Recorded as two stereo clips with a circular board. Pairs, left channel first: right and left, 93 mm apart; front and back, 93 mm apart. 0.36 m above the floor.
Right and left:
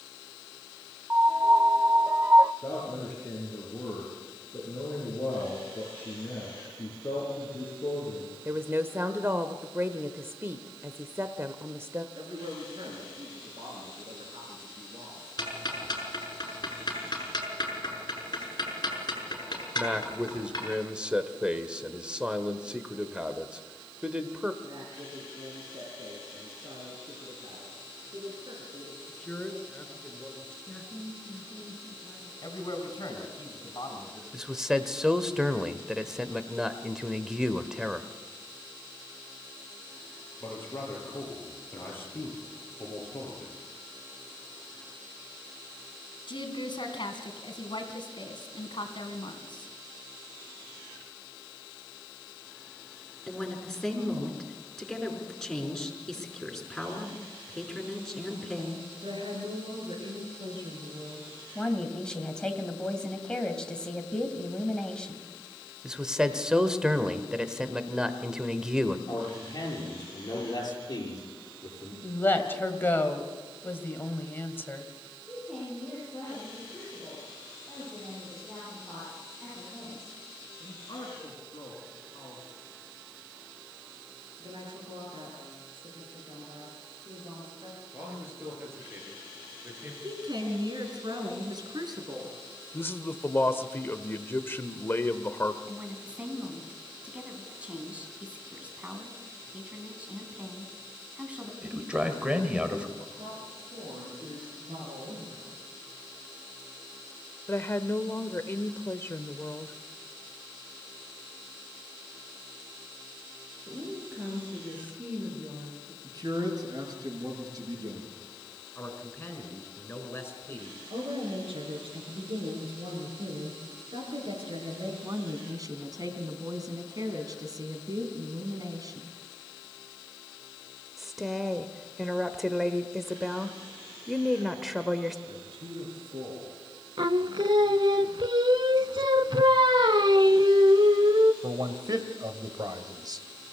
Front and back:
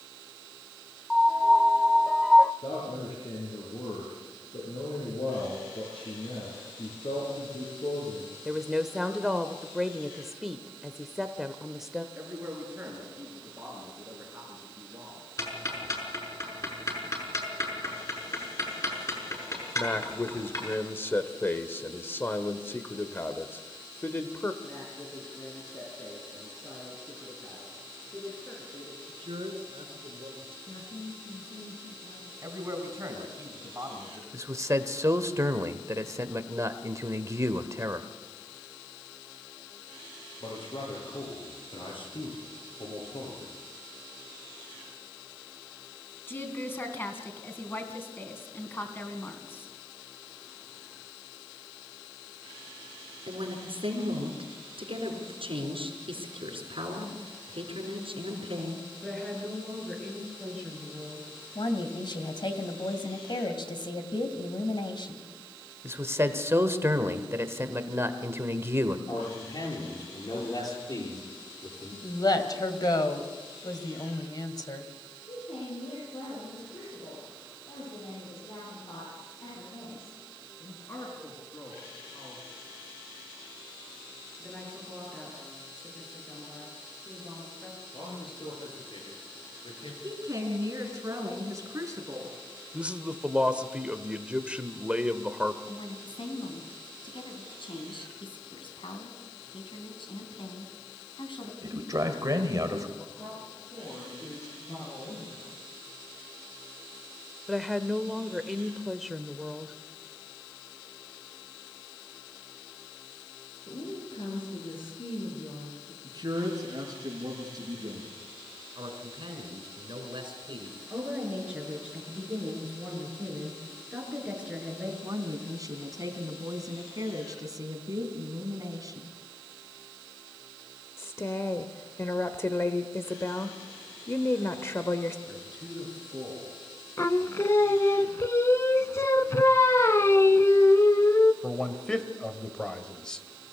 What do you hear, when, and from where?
1.1 s a piano: 90° left, 0.5 m
2.6 s a man speaking: 20° right, 5 m
8.4 s a woman speaking: 100° left, 0.9 m
12.2 s a man speaking: 110° left, 6.5 m
15.4 s ticking: 50° right, 5.5 m
19.8 s a man speaking: 25° left, 1.3 m
24.6 s a man speaking: 55° left, 4.5 m
29.1 s a man speaking: 170° right, 4 m
30.7 s a woman speaking: 10° right, 4.5 m
32.4 s a man speaking: 125° right, 3 m
34.3 s a man speaking: 170° left, 1.0 m
40.4 s a man speaking: 25° right, 7.5 m
46.3 s a woman speaking: 65° right, 3 m
53.3 s a woman speaking: 175° right, 5 m
59.0 s a woman speaking: 85° left, 6.5 m
61.5 s a woman speaking: 10° right, 2.5 m
65.8 s a man speaking: 165° left, 1.3 m
69.1 s a man speaking: 40° right, 8 m
72.0 s a woman speaking: 30° right, 2 m
75.3 s a woman speaking: straight ahead, 9.5 m
80.6 s a man speaking: 55° right, 4.5 m
84.4 s a woman speaking: 75° left, 7.5 m
87.9 s a man speaking: 25° left, 7 m
90.0 s a woman speaking: 125° left, 4 m
92.7 s a man speaking: 120° right, 1.0 m
95.7 s a woman speaking: 15° left, 3.5 m
101.6 s a man speaking: 160° left, 1.9 m
103.0 s a man speaking: 50° left, 9.5 m
107.5 s a woman speaking: 95° right, 1.0 m
113.7 s a woman speaking: 20° left, 6 m
116.0 s a man speaking: 130° left, 5 m
118.8 s a man speaking: 155° right, 3.5 m
120.9 s a woman speaking: 105° left, 6.5 m
125.0 s a woman speaking: 135° left, 2.5 m
131.0 s a woman speaking: 5° left, 1.0 m
135.3 s a man speaking: 105° left, 6 m
137.0 s singing: 60° left, 0.6 m
141.4 s a man speaking: 80° left, 1.8 m